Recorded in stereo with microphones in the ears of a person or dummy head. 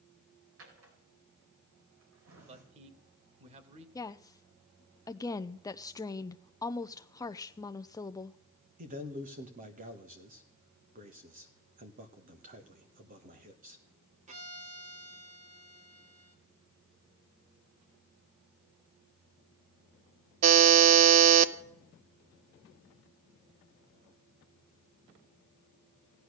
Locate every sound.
0.6 s a drawer: 75° right (ahead or behind), 3 m
2.5 s a man speaking: 35° right (ahead or behind), 1.7 m
4.0 s a woman speaking: 15° left (ahead or behind), 0.6 m
8.8 s a man speaking: 45° right (ahead or behind), 1.7 m
14.3 s a violin: 35° right (ahead or behind), 1.4 m
20.4 s a buzzer: 35° right (ahead or behind), 0.7 m